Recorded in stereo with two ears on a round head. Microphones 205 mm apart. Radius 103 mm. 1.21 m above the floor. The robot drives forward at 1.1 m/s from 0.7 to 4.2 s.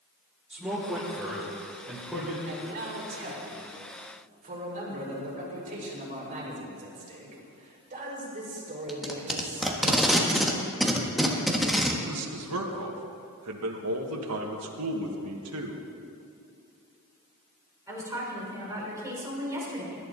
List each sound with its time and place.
0.5 s a man speaking: centre (ahead or behind), 3 m
2.5 s a man speaking: 50° right (ahead or behind), 3.5 m; by 9.9 s 35° right (ahead or behind), 5 m
8.9 s tape being pulled: centre (ahead or behind), 1.4 m
12.1 s a man speaking: 75° right (ahead or behind), 1.7 m
17.9 s a woman speaking: 15° right (ahead or behind), 4 m